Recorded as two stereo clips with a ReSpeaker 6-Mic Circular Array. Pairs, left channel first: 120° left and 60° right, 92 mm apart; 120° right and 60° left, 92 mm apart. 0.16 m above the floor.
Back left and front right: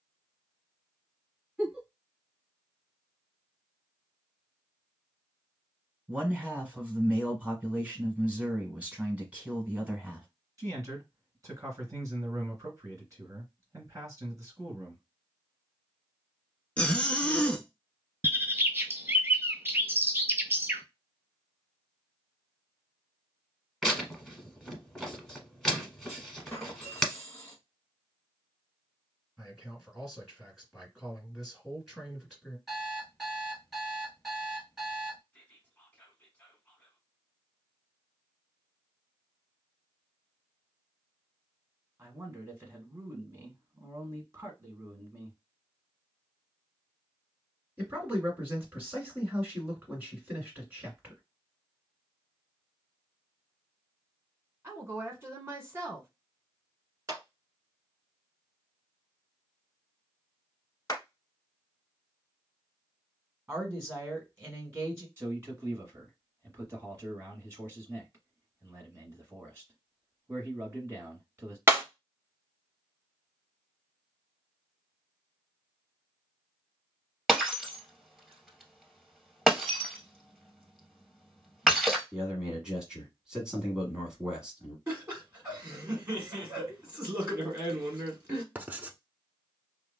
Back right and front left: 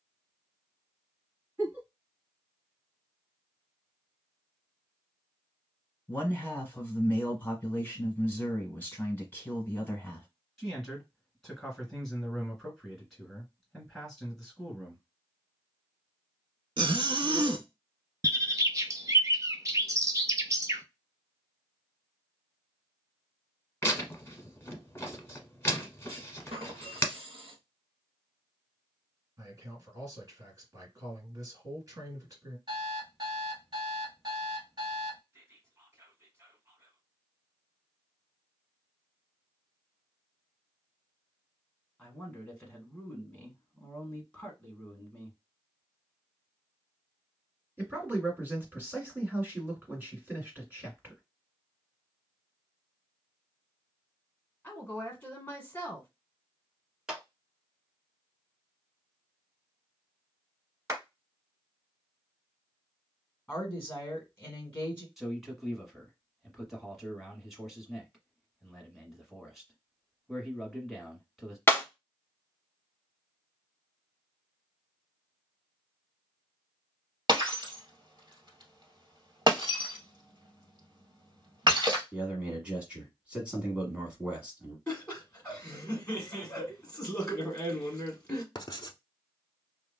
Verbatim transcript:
One half of the male population of Missouri was trying to kill the other half. She entered, took off her things in the room appropriated to her, and passed into the schoolroom. I account for all such facts by calling this whole train of experience. I wondered if it had ruined me, or only partly ruined me. It probably represents precisely how she looked when she finished a chapter. I will go after them myself. Our desire and engaging. So he took leave of her, and put the halter around his horse's neck, and led him into the forest, where he rubbed him down till the... The other made a gesture, said something about northwest, and... Just looking around wondering...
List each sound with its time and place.
1.6 s a giggle: 15° left, 1.3 m
6.1 s a man speaking: 100° right, 1.3 m
10.6 s a man speaking: 35° right, 2 m
16.8 s a zipper: 45° left, 0.6 m
18.2 s a bird: 5° left, 0.5 m
23.8 s tearing paper: 150° right, 1.0 m
26.1 s a clunk: 45° left, 1.1 m
29.4 s a man speaking: 30° left, 2.0 m
32.7 s an alarm clock: 30° left, 1.8 m
35.3 s whispering: 60° left, 1.3 m
42.0 s a man speaking: 55° right, 1.1 m
47.8 s a man speaking: straight ahead, 1.7 m
54.6 s a woman speaking: 70° right, 1.2 m
57.1 s a clap: 20° right, 1.3 m
60.9 s a clap: 90° left, 1.3 m
63.5 s a woman speaking: 65° right, 1.6 m
65.2 s a man speaking: 25° right, 1.4 m
71.7 s breaking glass: 85° right, 0.7 m
77.3 s breaking glass: 30° left, 1.6 m
82.1 s a man speaking: 5° left, 1.2 m
84.9 s laughter: 70° right, 1.1 m
88.5 s writing: 125° right, 0.6 m